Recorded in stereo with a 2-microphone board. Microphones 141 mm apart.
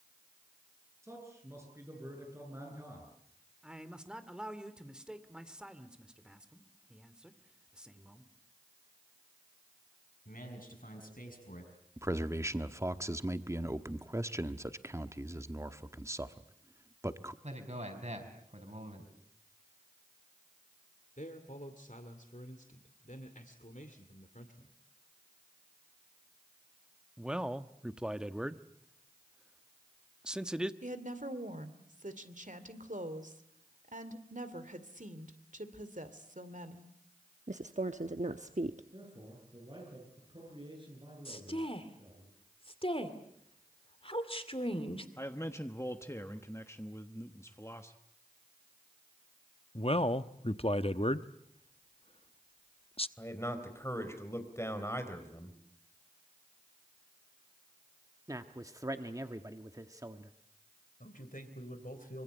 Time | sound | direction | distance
1.0 | a man speaking | 20° right (ahead or behind) | 9.5 m
3.6 | a man speaking | 5° right (ahead or behind) | 2 m
10.2 | a man speaking | 80° left | 6.5 m
12.0 | a man speaking | 20° right (ahead or behind) | 1.2 m
17.4 | a man speaking | 55° right (ahead or behind) | 5 m
21.2 | a man speaking | 65° left (ahead or behind) | 2 m
27.2 | a man speaking | 5° right (ahead or behind) | 1.0 m
30.8 | a woman speaking | 65° right (ahead or behind) | 2.5 m
37.5 | a woman speaking | 60° right (ahead or behind) | 0.9 m
38.9 | a man speaking | 35° right (ahead or behind) | 9.5 m
41.2 | a woman speaking | 40° left (ahead or behind) | 2.5 m
45.2 | a man speaking | 20° left (ahead or behind) | 1.3 m
49.8 | a man speaking | 45° left (ahead or behind) | 0.8 m
53.2 | a man speaking | 20° left (ahead or behind) | 3.5 m
58.3 | a man speaking | 25° right (ahead or behind) | 1.2 m
61.0 | a man speaking | 75° left (ahead or behind) | 2.5 m